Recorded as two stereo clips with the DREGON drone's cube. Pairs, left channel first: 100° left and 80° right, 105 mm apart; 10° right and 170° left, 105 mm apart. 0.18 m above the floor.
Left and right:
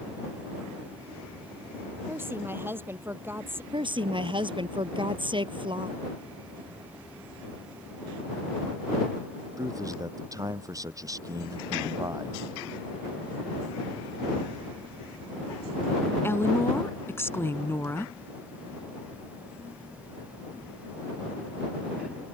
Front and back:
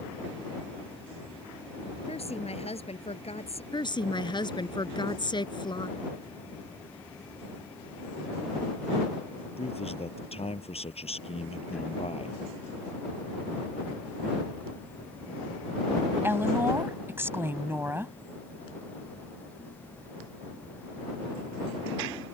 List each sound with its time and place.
2.1 s a woman speaking: 10° right
3.7 s a woman speaking: 50° right
9.6 s a man speaking: 25° right
16.2 s a woman speaking: 130° left